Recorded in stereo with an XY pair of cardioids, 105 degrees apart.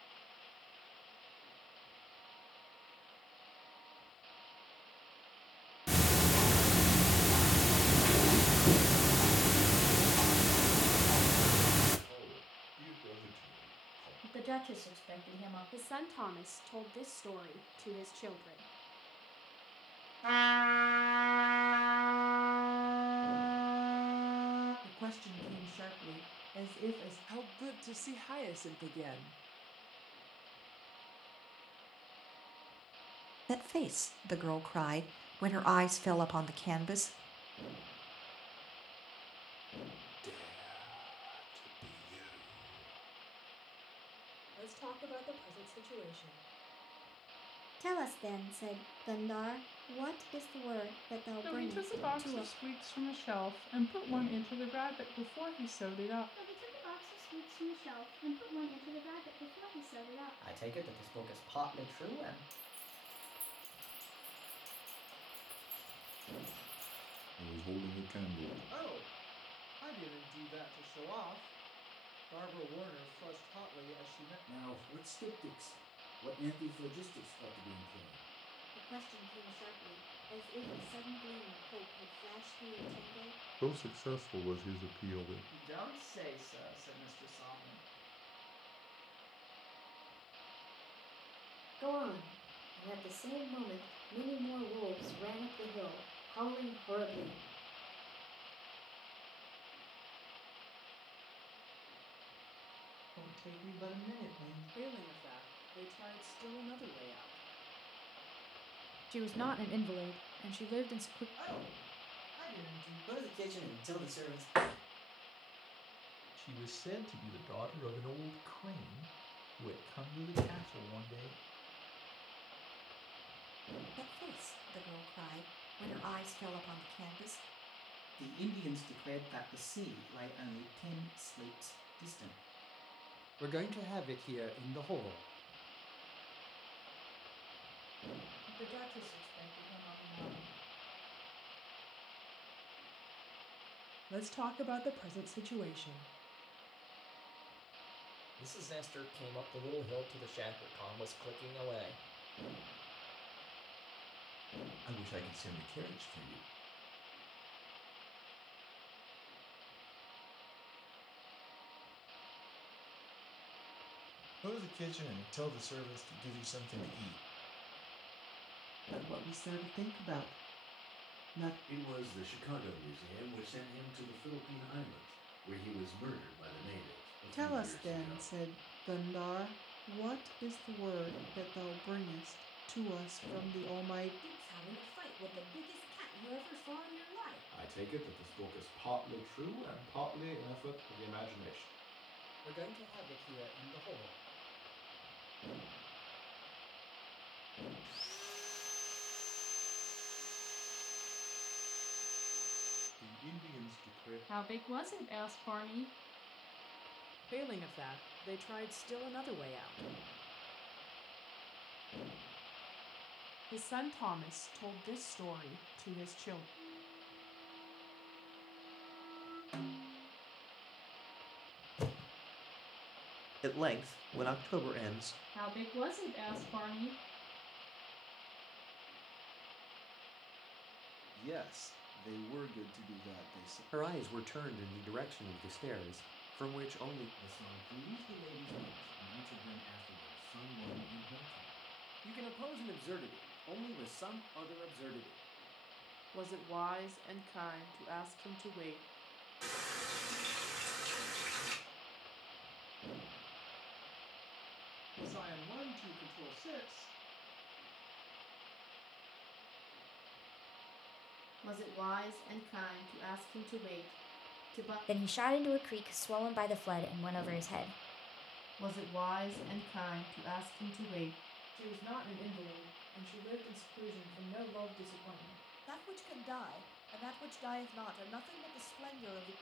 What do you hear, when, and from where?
5.9 s ticking: 5° right, 0.6 m
12.1 s a man speaking: 65° right, 1.9 m
14.2 s a woman speaking: 65° right, 2.5 m
15.7 s a woman speaking: 15° right, 0.7 m
20.2 s a trumpet: 70° right, 2.5 m
24.8 s a woman speaking: 50° right, 0.9 m
27.3 s a woman speaking: 55° right, 0.6 m
33.5 s a woman speaking: 30° right, 0.5 m
40.2 s whispering: 20° right, 1.1 m
44.5 s a woman speaking: 5° right, 1.2 m
47.8 s a woman speaking: 15° right, 0.7 m
51.4 s a woman speaking: 25° left, 0.8 m
56.4 s a woman speaking: 65° right, 2.5 m
60.4 s a man speaking: 35° right, 1.4 m
62.5 s keys jangling: 50° right, 2.0 m
67.4 s a man speaking: 40° right, 0.9 m
68.7 s a woman speaking: 60° right, 1.1 m
74.5 s a man speaking: 60° right, 2 m
78.8 s a woman speaking: 30° right, 1.2 m
83.6 s a man speaking: 5° right, 0.7 m
85.5 s a woman speaking: 60° right, 2 m
91.8 s a woman speaking: 50° right, 1.4 m
103.2 s a woman speaking: 65° right, 2.0 m
104.8 s a woman speaking: 60° right, 1.3 m
109.1 s a woman speaking: 30° right, 0.6 m
111.4 s a woman speaking: 70° right, 2.5 m
113.1 s a man speaking: 65° right, 1.8 m
114.5 s a door slam: 50° right, 1.2 m
116.4 s a man speaking: 10° left, 1.3 m
120.3 s a whoosh: 55° right, 0.6 m
124.0 s a woman speaking: 60° right, 0.8 m
128.2 s a man speaking: 65° right, 2.5 m
133.4 s a man speaking: 5° right, 0.6 m
138.5 s a woman speaking: 65° right, 2 m
144.1 s a woman speaking: 35° right, 0.7 m
148.4 s a man speaking: 10° right, 1.2 m
154.8 s a man speaking: 25° right, 1.3 m
164.4 s a man speaking: 5° right, 1.3 m
168.9 s a woman speaking: 50° right, 0.9 m
171.7 s a man speaking: 70° right, 2.0 m
177.3 s a woman speaking: 50° right, 0.7 m
184.2 s a woman speaking: 55° right, 2.0 m
187.5 s a man speaking: 70° right, 2.5 m
192.4 s a man speaking: straight ahead, 1.1 m
197.8 s sawing: 10° left, 0.7 m
203.0 s a man speaking: 20° right, 0.8 m
204.3 s a woman speaking: 25° left, 0.9 m
207.3 s a woman speaking: straight ahead, 0.7 m
213.5 s a woman speaking: 65° left, 0.5 m
216.6 s a flute: 40° right, 0.7 m
219.5 s a snare drum: 25° right, 1.0 m
221.8 s a whoosh: 35° left, 0.5 m
223.4 s a man speaking: 20° right, 0.7 m
225.3 s a woman speaking: 30° right, 1.0 m
231.2 s a man speaking: 40° right, 0.9 m
233.7 s a man speaking: 25° right, 0.8 m
237.2 s a man speaking: 65° right, 2.5 m
242.0 s a man speaking: 25° right, 0.9 m
246.1 s a woman speaking: 30° right, 0.7 m
249.4 s a running tap: 70° right, 2.0 m
255.0 s a woman speaking: 65° right, 2.5 m
261.4 s a woman speaking: 65° right, 2.5 m
264.9 s a woman speaking: 40° left, 0.5 m
268.6 s a woman speaking: 10° left, 1.4 m
271.6 s a woman speaking: 70° right, 2 m
275.7 s a woman speaking: 20° left, 0.8 m